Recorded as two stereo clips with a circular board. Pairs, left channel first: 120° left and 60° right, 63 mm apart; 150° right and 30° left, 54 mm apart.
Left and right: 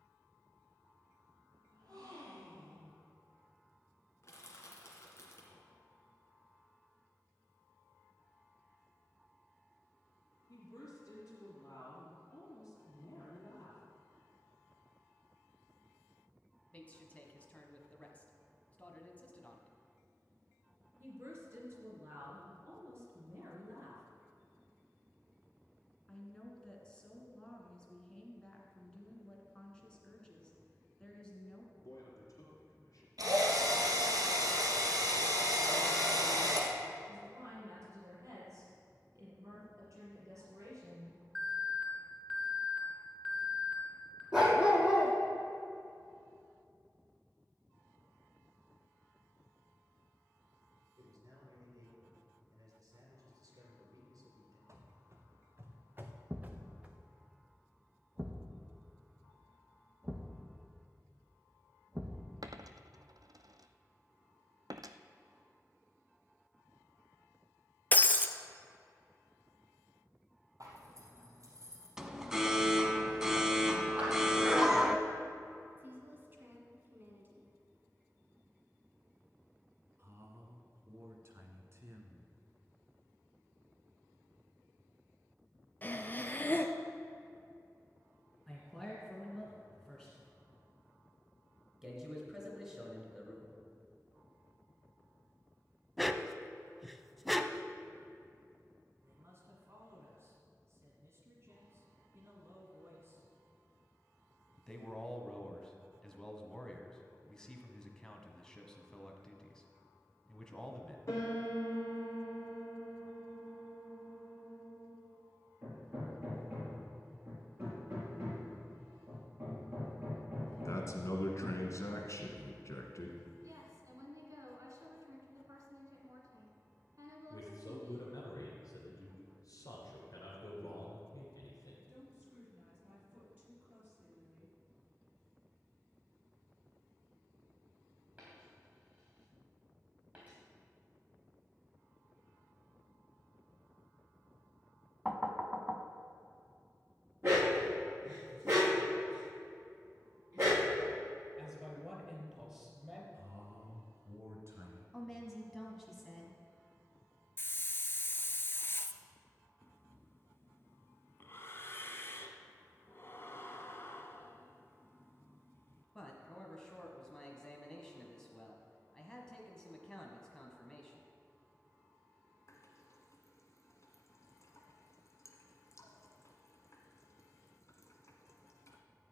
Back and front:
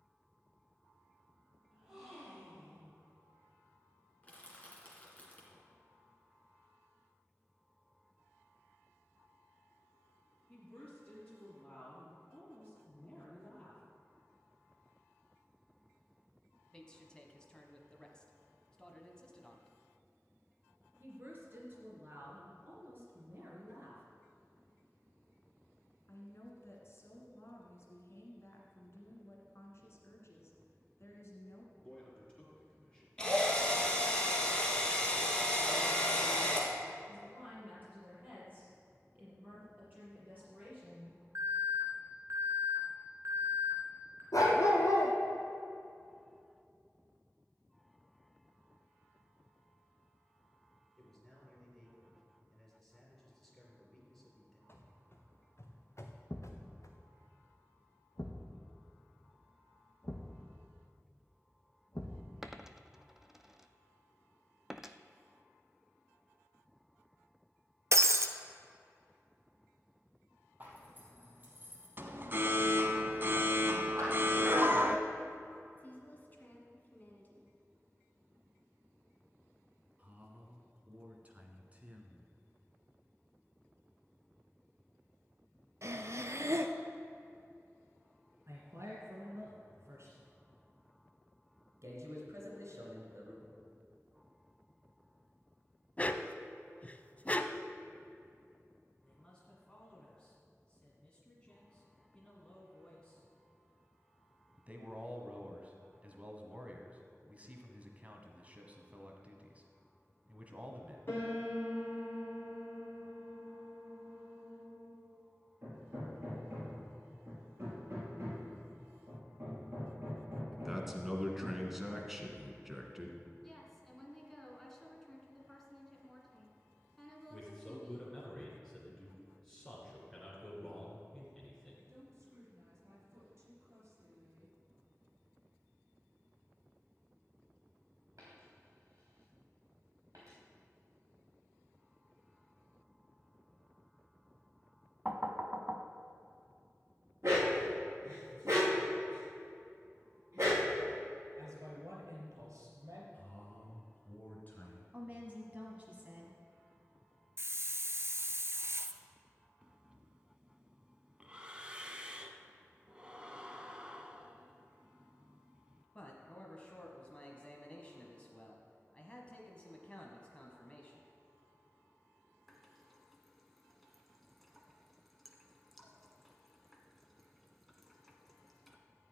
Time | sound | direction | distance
1.7 | a gasp | 45° right | 5 m
4.2 | crushing | 150° left | 2.5 m
10.5 | a woman speaking | 145° left | 3.5 m
16.7 | a man speaking | 155° left | 1.1 m
21.0 | a woman speaking | 15° right | 3 m
26.1 | a woman speaking | 165° right | 1.9 m
31.8 | a man speaking | 140° left | 3.5 m
33.2 | a drill | 75° right | 2 m
37.1 | a woman speaking | 25° right | 5 m
41.4 | an alarm | 20° left | 3 m
44.3 | a dog barking | 140° right | 2.5 m
51.0 | a man speaking | 60° right | 3.5 m
54.7 | running footsteps | 100° right | 2.0 m
56.3 | a thud | 130° right | 2.0 m
62.4 | a dropped coin | 55° right | 0.6 m
67.9 | breaking glass | 55° left | 0.7 m
70.6 | a zipper | 25° right | 2.5 m
72.0 | an alarm | 20° left | 0.9 m
74.0 | a clap | 10° left | 4.5 m
75.8 | a woman speaking | 105° right | 1.9 m
80.0 | a man speaking | 25° right | 1.8 m
85.8 | breathing | 60° left | 0.7 m
88.5 | a man speaking | 30° left | 1.7 m
91.8 | a man speaking | 20° left | 3 m
96.0 | a dog barking | 150° right | 0.6 m
99.0 | a man speaking | 85° right | 1.9 m
104.6 | a man speaking | 55° left | 1.3 m
111.1 | a piano | 160° left | 3 m
115.6 | hammering | 10° right | 4.5 m
120.5 | a man speaking | 115° left | 1.7 m
123.4 | a woman speaking | 65° right | 2.5 m
127.3 | a man speaking | 125° left | 3 m
131.9 | a woman speaking | 5° right | 4 m
138.2 | a dropped coin | 5° left | 4.5 m
145.1 | knocking | 5° left | 0.8 m
147.2 | a dog barking | 10° right | 4.5 m
151.4 | a man speaking | 15° left | 3 m
153.1 | a man speaking | 95° right | 3 m
154.9 | a woman speaking | 25° left | 1.2 m
157.4 | a hiss | 65° left | 0.5 m
159.6 | breathing | 95° left | 0.9 m
165.9 | a man speaking | straight behind | 1.2 m
172.5 | a running tap | 120° left | 1.3 m